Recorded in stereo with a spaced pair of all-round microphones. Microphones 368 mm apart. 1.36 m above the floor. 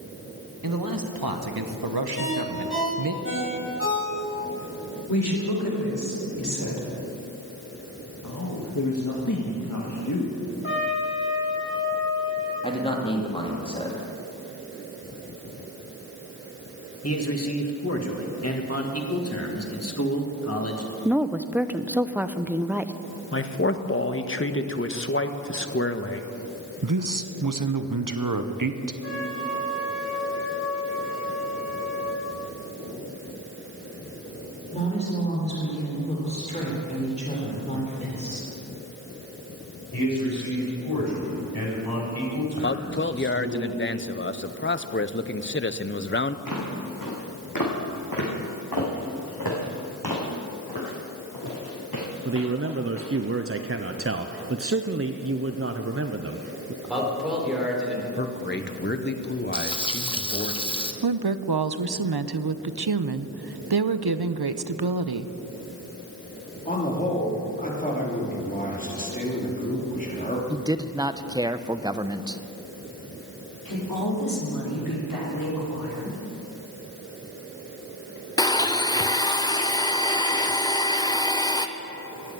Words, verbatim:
In the last plot against the Russian government, Nick... We should look at this, he said. Oh, there is nothing about you. I did not need the money, he said. He has received cordially and upon equal terms in school, college... Nor was Bertram so far from being right. My fourth ball he treated to a swipe to square leg. This was in the winter of eight. Not as long as we can look straight at each other like this. He has received cordially and upon equal terms... About twelve yards in advance of us, a prosperous-looking citizen was round... Whether you remember those few words, I cannot tell, but certainly you would not have remembered them. About twelve yards and her great, weirdly blue eyes seemed to bore. When brick walls were cemented with bitumen, they were given great stability. On the whole, I thought I would be wise to stay with a group which He did not care for government. Can all this money be badly acquired?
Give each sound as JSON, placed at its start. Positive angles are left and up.
{"t": 0.6, "sound": "a man speaking", "side_deg": -60, "distance_m": 1.6}
{"t": 2.1, "sound": "a ringtone", "side_deg": 35, "distance_m": 6.5}
{"t": 5.1, "sound": "a woman speaking", "side_deg": 75, "distance_m": 4.0}
{"t": 8.2, "sound": "a man speaking", "side_deg": 55, "distance_m": 1.7}
{"t": 10.6, "sound": "a trumpet", "side_deg": -70, "distance_m": 7.0}
{"t": 12.6, "sound": "a man speaking", "side_deg": 15, "distance_m": 2.5}
{"t": 17.0, "sound": "a man speaking", "side_deg": 40, "distance_m": 1.9}
{"t": 21.1, "sound": "a woman speaking", "side_deg": -5, "distance_m": 0.6}
{"t": 23.3, "sound": "a man speaking", "side_deg": 35, "distance_m": 0.9}
{"t": 26.8, "sound": "a man speaking", "side_deg": -60, "distance_m": 0.9}
{"t": 29.0, "sound": "a trumpet", "side_deg": 35, "distance_m": 3.5}
{"t": 34.7, "sound": "a woman speaking", "side_deg": 20, "distance_m": 3.5}
{"t": 39.9, "sound": "a man speaking", "side_deg": 85, "distance_m": 6.0}
{"t": 42.6, "sound": "a man speaking", "side_deg": 30, "distance_m": 0.6}
{"t": 46.5, "sound": "footsteps", "side_deg": 60, "distance_m": 4.5}
{"t": 52.2, "sound": "a man speaking", "side_deg": -35, "distance_m": 0.6}
{"t": 56.8, "sound": "a man speaking", "side_deg": 0, "distance_m": 3.5}
{"t": 58.2, "sound": "a man speaking", "side_deg": 30, "distance_m": 1.0}
{"t": 59.5, "sound": "frying", "side_deg": 15, "distance_m": 0.9}
{"t": 61.0, "sound": "a woman speaking", "side_deg": -85, "distance_m": 0.6}
{"t": 66.7, "sound": "a man speaking", "side_deg": 20, "distance_m": 3.0}
{"t": 70.5, "sound": "a man speaking", "side_deg": -10, "distance_m": 0.5}
{"t": 73.7, "sound": "a woman speaking", "side_deg": 65, "distance_m": 4.5}
{"t": 78.4, "sound": "a blender", "side_deg": 10, "distance_m": 0.6}